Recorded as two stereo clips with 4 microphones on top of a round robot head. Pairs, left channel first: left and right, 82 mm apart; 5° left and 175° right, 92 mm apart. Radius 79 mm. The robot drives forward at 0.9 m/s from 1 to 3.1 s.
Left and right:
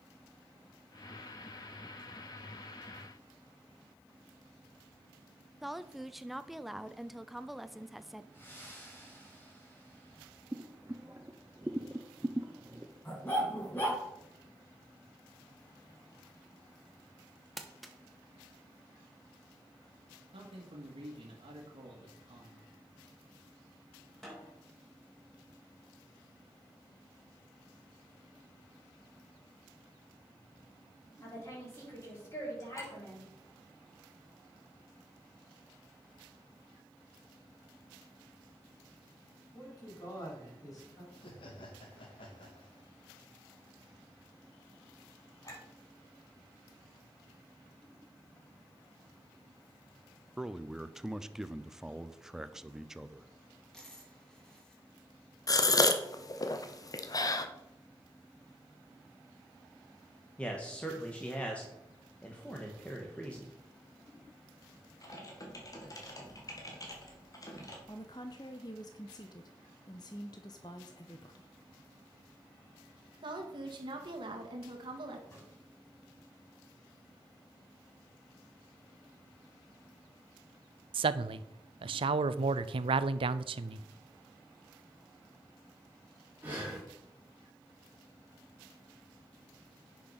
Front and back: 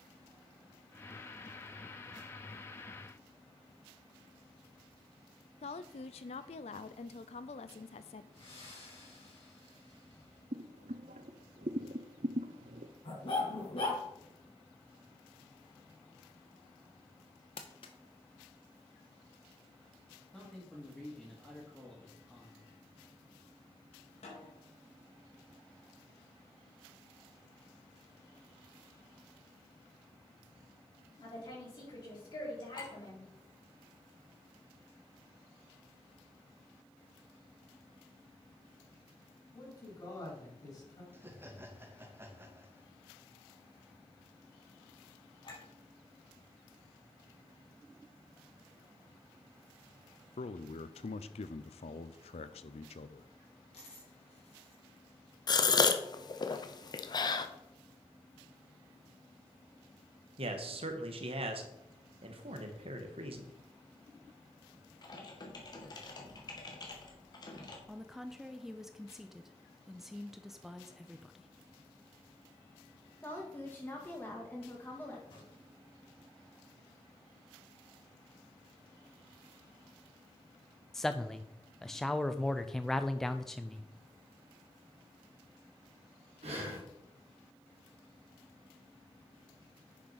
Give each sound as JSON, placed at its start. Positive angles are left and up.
{"t": 5.6, "sound": "a woman speaking", "azimuth_deg": 0, "distance_m": 0.6}
{"t": 8.3, "sound": "breathing", "azimuth_deg": 30, "distance_m": 6.5}
{"t": 10.5, "sound": "boiling", "azimuth_deg": -165, "distance_m": 0.6}
{"t": 13.1, "sound": "a dog barking", "azimuth_deg": 30, "distance_m": 5.5}
{"t": 17.6, "sound": "crumpling", "azimuth_deg": 0, "distance_m": 0.9}
{"t": 20.3, "sound": "a man speaking", "azimuth_deg": -80, "distance_m": 2.0}
{"t": 24.2, "sound": "a snare drum", "azimuth_deg": 0, "distance_m": 4.5}
{"t": 31.2, "sound": "a woman speaking", "azimuth_deg": 35, "distance_m": 6.0}
{"t": 32.7, "sound": "a clink", "azimuth_deg": 40, "distance_m": 6.5}
{"t": 39.5, "sound": "a man speaking", "azimuth_deg": 50, "distance_m": 6.0}
{"t": 41.1, "sound": "laughter", "azimuth_deg": 120, "distance_m": 2.5}
{"t": 45.4, "sound": "a clink", "azimuth_deg": 40, "distance_m": 6.5}
{"t": 50.4, "sound": "a man speaking", "azimuth_deg": -5, "distance_m": 0.7}
{"t": 53.7, "sound": "a dropped coin", "azimuth_deg": 10, "distance_m": 5.0}
{"t": 55.5, "sound": "a gasp", "azimuth_deg": 45, "distance_m": 1.0}
{"t": 60.4, "sound": "a man speaking", "azimuth_deg": 170, "distance_m": 1.7}
{"t": 65.0, "sound": "typing on a keyboard", "azimuth_deg": 45, "distance_m": 2.5}
{"t": 67.9, "sound": "a woman speaking", "azimuth_deg": 100, "distance_m": 0.7}
{"t": 73.2, "sound": "a woman speaking", "azimuth_deg": -70, "distance_m": 1.9}
{"t": 75.3, "sound": "a crack", "azimuth_deg": 35, "distance_m": 5.0}
{"t": 80.9, "sound": "a man speaking", "azimuth_deg": -85, "distance_m": 0.6}
{"t": 86.4, "sound": "breathing", "azimuth_deg": -165, "distance_m": 3.0}